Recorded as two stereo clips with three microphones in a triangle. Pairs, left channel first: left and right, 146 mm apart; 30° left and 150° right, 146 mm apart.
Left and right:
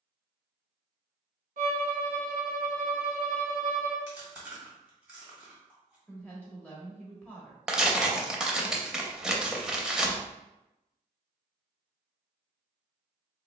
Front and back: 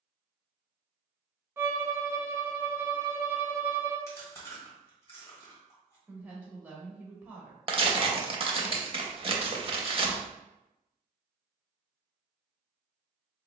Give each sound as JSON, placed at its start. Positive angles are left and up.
{"t": 1.6, "sound": "a violin", "azimuth_deg": -75, "distance_m": 0.8}
{"t": 4.1, "sound": "chewing", "azimuth_deg": -25, "distance_m": 1.4}
{"t": 6.1, "sound": "a woman speaking", "azimuth_deg": 155, "distance_m": 1.0}
{"t": 7.7, "sound": "tearing paper", "azimuth_deg": -175, "distance_m": 0.6}